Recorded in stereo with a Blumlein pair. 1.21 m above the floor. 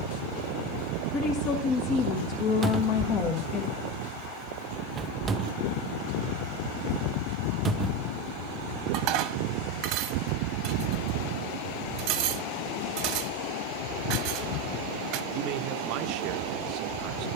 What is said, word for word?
Pretty silken seaweeds grew around my home. It You may have my share sometimes.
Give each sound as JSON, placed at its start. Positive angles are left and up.
{"t": 1.1, "sound": "a woman speaking", "azimuth_deg": 35, "distance_m": 1.7}
{"t": 2.6, "sound": "a cupboard door", "azimuth_deg": -20, "distance_m": 0.6}
{"t": 8.9, "sound": "dishes clattering", "azimuth_deg": -40, "distance_m": 1.2}
{"t": 15.3, "sound": "a man speaking", "azimuth_deg": -40, "distance_m": 0.9}